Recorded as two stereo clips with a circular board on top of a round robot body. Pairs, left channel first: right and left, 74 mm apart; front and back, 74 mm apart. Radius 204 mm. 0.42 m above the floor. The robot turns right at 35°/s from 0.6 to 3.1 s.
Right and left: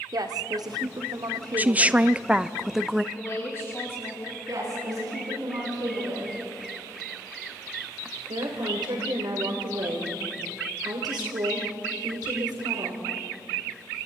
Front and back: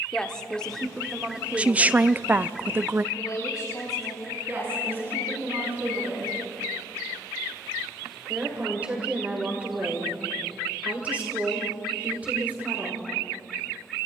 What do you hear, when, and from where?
0.1 s a woman speaking: 80° left, 1.7 m; by 2.1 s 130° left, 1.7 m
1.6 s a woman speaking: 125° left, 0.8 m; by 3.0 s straight behind, 0.8 m
3.1 s a woman speaking: 35° right, 5 m
4.5 s a woman speaking: 120° left, 8.5 m
8.3 s a woman speaking: 110° left, 2.5 m